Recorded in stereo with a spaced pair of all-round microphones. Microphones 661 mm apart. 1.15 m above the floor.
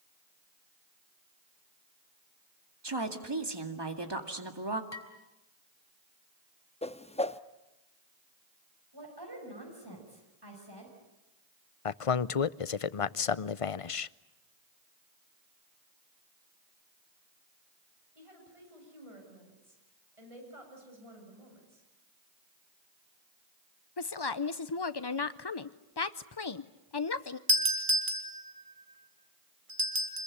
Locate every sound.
2.8 s a woman speaking: 40° right (ahead or behind), 2.5 m
4.9 s dishes clattering: 25° left (ahead or behind), 3.5 m
6.8 s a whoosh: 10° left (ahead or behind), 0.7 m
8.9 s a woman speaking: 40° right (ahead or behind), 5 m
11.8 s a man speaking: 60° left (ahead or behind), 0.7 m
18.1 s a woman speaking: 60° right (ahead or behind), 7.5 m
24.0 s a woman speaking: 40° left (ahead or behind), 0.7 m
27.5 s a doorbell: 60° right (ahead or behind), 2.5 m